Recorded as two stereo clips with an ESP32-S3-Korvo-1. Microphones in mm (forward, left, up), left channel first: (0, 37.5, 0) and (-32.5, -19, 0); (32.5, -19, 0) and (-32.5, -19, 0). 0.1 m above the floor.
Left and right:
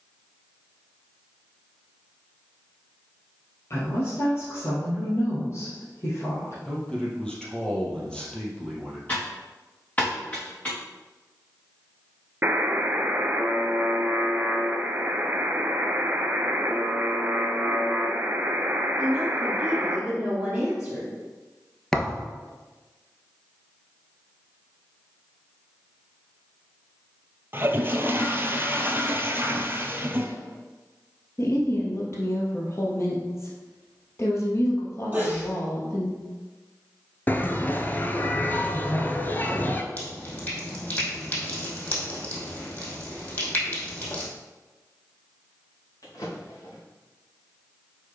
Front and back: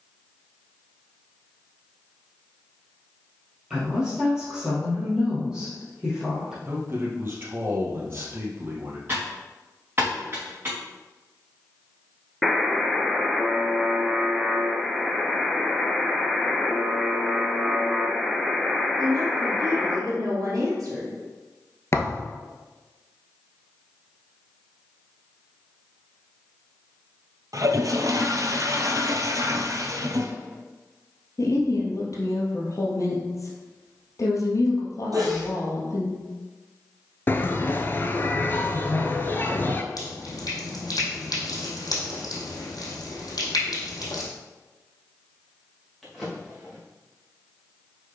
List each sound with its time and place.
3.7 s a woman speaking: 100° left, 3 m
6.7 s a man speaking: 135° left, 2 m
9.1 s typing on a keyboard: 125° left, 3 m
12.4 s a buzzer: 90° right, 0.8 m
19.0 s a woman speaking: 155° left, 2.5 m
21.9 s a thud: 20° right, 1.0 m
27.5 s a toilet flushing: 170° right, 0.8 m
31.4 s a woman speaking: 20° left, 2.5 m
35.1 s a sneeze: 175° left, 2.5 m
37.3 s a bell: 25° left, 0.7 m
40.0 s dripping: 5° left, 2.5 m
46.0 s a drawer: 90° left, 3 m